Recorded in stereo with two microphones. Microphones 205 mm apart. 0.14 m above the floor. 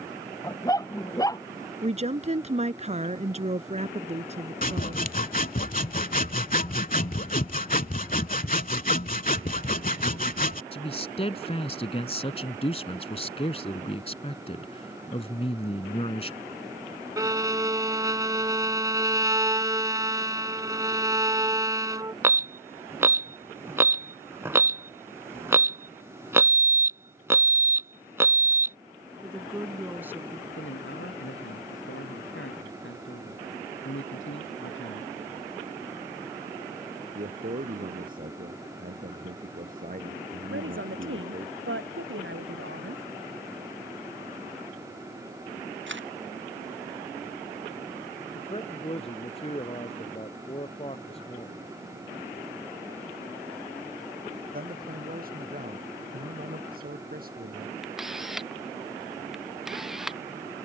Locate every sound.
0.4 s a dog barking: 15° left (ahead or behind)
1.8 s a woman speaking: 35° right (ahead or behind)
4.6 s sawing: 45° left (ahead or behind)
10.7 s a man speaking: 30° left (ahead or behind)
17.2 s a violin: 15° right (ahead or behind)
22.2 s an alarm: 10° right (ahead or behind)
29.2 s a woman speaking: 10° right (ahead or behind)
30.6 s a man speaking: 70° left (ahead or behind)
37.1 s a man speaking: 45° right (ahead or behind)
40.5 s a woman speaking: 80° right
45.9 s a camera shutter: 70° right (ahead or behind)
48.4 s a man speaking: 30° left (ahead or behind)
54.5 s a man speaking: 45° right (ahead or behind)
57.8 s a camera shutter: centre (ahead or behind)